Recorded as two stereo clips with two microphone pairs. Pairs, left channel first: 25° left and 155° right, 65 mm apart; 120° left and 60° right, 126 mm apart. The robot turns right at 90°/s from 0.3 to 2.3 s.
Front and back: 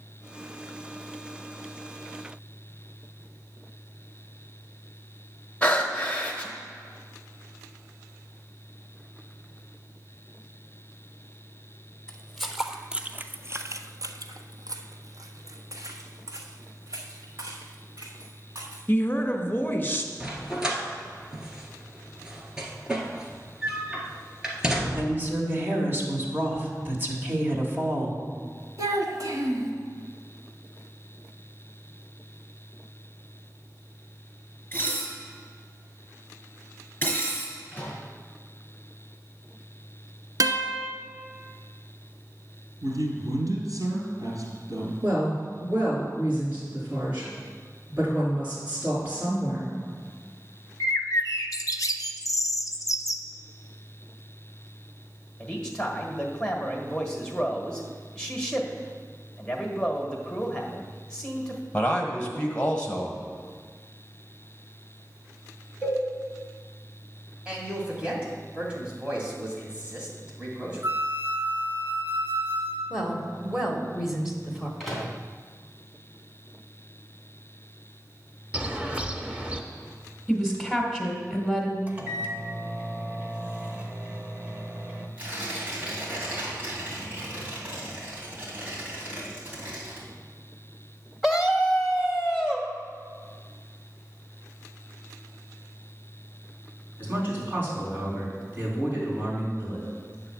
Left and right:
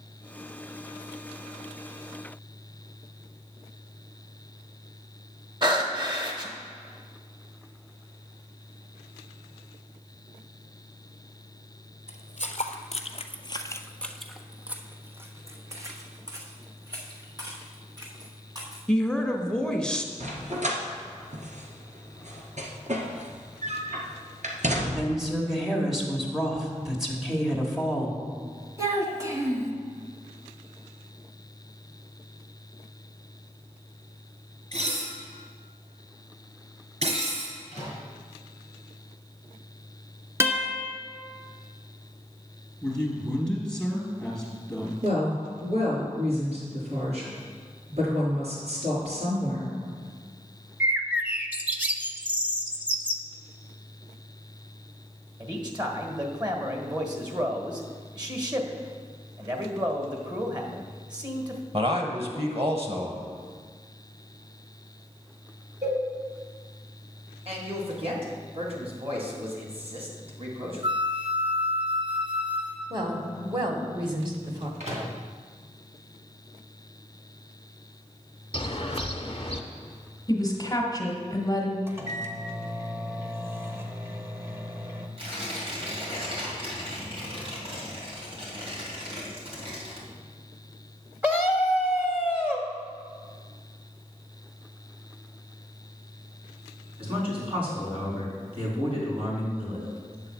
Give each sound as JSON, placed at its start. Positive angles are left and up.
{"t": 5.6, "sound": "breathing", "azimuth_deg": -35, "distance_m": 1.0}
{"t": 12.1, "sound": "footsteps", "azimuth_deg": 105, "distance_m": 0.9}
{"t": 18.9, "sound": "a woman speaking", "azimuth_deg": 35, "distance_m": 0.9}
{"t": 20.2, "sound": "a dog barking", "azimuth_deg": -75, "distance_m": 1.5}
{"t": 24.9, "sound": "a woman speaking", "azimuth_deg": -140, "distance_m": 1.5}
{"t": 28.8, "sound": "a child speaking", "azimuth_deg": -125, "distance_m": 2.0}
{"t": 34.7, "sound": "dishes clattering", "azimuth_deg": -40, "distance_m": 4.0}
{"t": 37.7, "sound": "a microwave", "azimuth_deg": -40, "distance_m": 4.0}
{"t": 40.4, "sound": "a guitar", "azimuth_deg": -125, "distance_m": 1.5}
{"t": 42.8, "sound": "a man speaking", "azimuth_deg": -155, "distance_m": 2.5}
{"t": 45.0, "sound": "a woman speaking", "azimuth_deg": -85, "distance_m": 4.0}
{"t": 50.8, "sound": "a bird", "azimuth_deg": 10, "distance_m": 0.5}
{"t": 55.4, "sound": "a man speaking", "azimuth_deg": -40, "distance_m": 1.5}
{"t": 61.7, "sound": "a man speaking", "azimuth_deg": -45, "distance_m": 1.6}
{"t": 65.8, "sound": "a cowbell", "azimuth_deg": -45, "distance_m": 2.5}
{"t": 67.5, "sound": "a man speaking", "azimuth_deg": -85, "distance_m": 2.5}
{"t": 70.8, "sound": "a flute", "azimuth_deg": -105, "distance_m": 0.8}
{"t": 72.9, "sound": "a woman speaking", "azimuth_deg": -75, "distance_m": 1.5}
{"t": 74.8, "sound": "a microwave", "azimuth_deg": -65, "distance_m": 3.0}
{"t": 78.5, "sound": "a bird", "azimuth_deg": 140, "distance_m": 0.8}
{"t": 80.3, "sound": "a woman speaking", "azimuth_deg": 130, "distance_m": 1.5}
{"t": 81.9, "sound": "a microwave", "azimuth_deg": -110, "distance_m": 0.9}
{"t": 85.2, "sound": "tearing paper", "azimuth_deg": -90, "distance_m": 3.0}
{"t": 91.2, "sound": "a scream", "azimuth_deg": -85, "distance_m": 1.5}
{"t": 97.0, "sound": "a man speaking", "azimuth_deg": -95, "distance_m": 3.5}